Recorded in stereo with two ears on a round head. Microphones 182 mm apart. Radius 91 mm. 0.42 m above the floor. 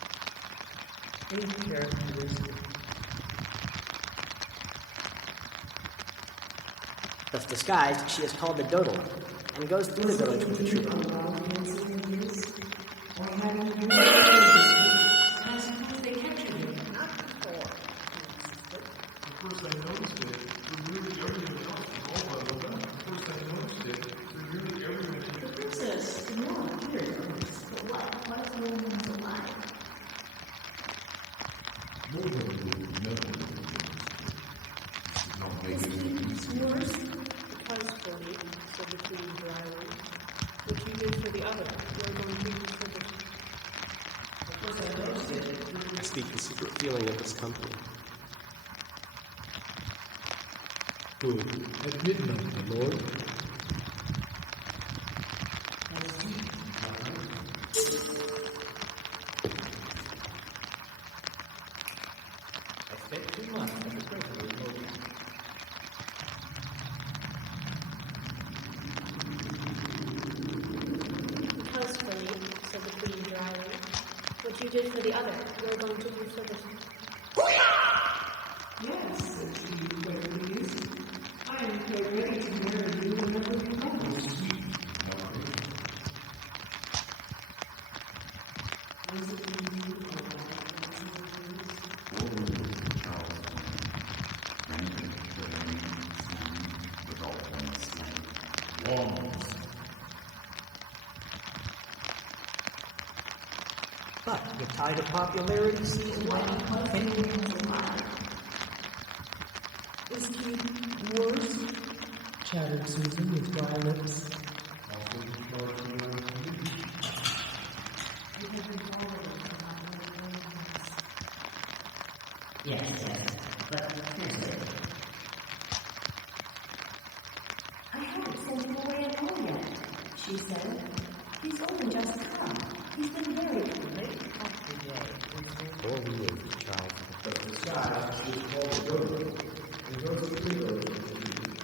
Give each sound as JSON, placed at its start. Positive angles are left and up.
{"t": 1.3, "sound": "a man speaking", "side_deg": 45, "distance_m": 1.2}
{"t": 7.3, "sound": "a man speaking", "side_deg": 0, "distance_m": 0.8}
{"t": 9.9, "sound": "a woman speaking", "side_deg": -30, "distance_m": 4.5}
{"t": 13.9, "sound": "a violin", "side_deg": -10, "distance_m": 1.5}
{"t": 15.4, "sound": "a woman speaking", "side_deg": -75, "distance_m": 3.0}
{"t": 16.8, "sound": "a woman speaking", "side_deg": -25, "distance_m": 1.6}
{"t": 19.3, "sound": "a man speaking", "side_deg": 25, "distance_m": 3.5}
{"t": 22.9, "sound": "a man speaking", "side_deg": 80, "distance_m": 5.5}
{"t": 25.4, "sound": "a woman speaking", "side_deg": 5, "distance_m": 6.0}
{"t": 27.7, "sound": "a woman speaking", "side_deg": 75, "distance_m": 5.0}
{"t": 32.1, "sound": "a man speaking", "side_deg": 60, "distance_m": 2.5}
{"t": 35.7, "sound": "a woman speaking", "side_deg": -55, "distance_m": 2.0}
{"t": 37.5, "sound": "a woman speaking", "side_deg": -35, "distance_m": 1.3}
{"t": 44.5, "sound": "a man speaking", "side_deg": -25, "distance_m": 6.5}
{"t": 46.0, "sound": "a man speaking", "side_deg": 0, "distance_m": 0.7}
{"t": 51.2, "sound": "a man speaking", "side_deg": 25, "distance_m": 1.1}
{"t": 55.9, "sound": "a man speaking", "side_deg": -30, "distance_m": 5.0}
{"t": 57.7, "sound": "a chime", "side_deg": 70, "distance_m": 4.0}
{"t": 59.4, "sound": "a finger snap", "side_deg": -15, "distance_m": 0.9}
{"t": 62.9, "sound": "a man speaking", "side_deg": -35, "distance_m": 1.7}
{"t": 66.2, "sound": "a whoosh", "side_deg": 40, "distance_m": 6.0}
{"t": 71.6, "sound": "a woman speaking", "side_deg": -35, "distance_m": 1.3}
{"t": 77.4, "sound": "a shout", "side_deg": -20, "distance_m": 1.1}
{"t": 78.8, "sound": "a woman speaking", "side_deg": 35, "distance_m": 4.0}
{"t": 84.0, "sound": "a man speaking", "side_deg": 65, "distance_m": 6.0}
{"t": 89.0, "sound": "a woman speaking", "side_deg": 40, "distance_m": 4.5}
{"t": 92.1, "sound": "a man speaking", "side_deg": 20, "distance_m": 2.5}
{"t": 98.7, "sound": "a man speaking", "side_deg": -45, "distance_m": 2.5}
{"t": 104.3, "sound": "a man speaking", "side_deg": -15, "distance_m": 1.0}
{"t": 106.1, "sound": "a woman speaking", "side_deg": 40, "distance_m": 5.0}
{"t": 110.1, "sound": "a woman speaking", "side_deg": -25, "distance_m": 1.5}
{"t": 114.9, "sound": "a man speaking", "side_deg": -40, "distance_m": 6.0}
{"t": 116.7, "sound": "typing on a keyboard", "side_deg": 65, "distance_m": 3.0}
{"t": 118.4, "sound": "a woman speaking", "side_deg": 65, "distance_m": 2.5}
{"t": 122.6, "sound": "a man speaking", "side_deg": 20, "distance_m": 5.5}
{"t": 127.9, "sound": "a woman speaking", "side_deg": 40, "distance_m": 2.5}
{"t": 133.8, "sound": "a woman speaking", "side_deg": 10, "distance_m": 1.8}
{"t": 135.8, "sound": "a man speaking", "side_deg": 30, "distance_m": 0.9}
{"t": 137.2, "sound": "a man speaking", "side_deg": 20, "distance_m": 6.0}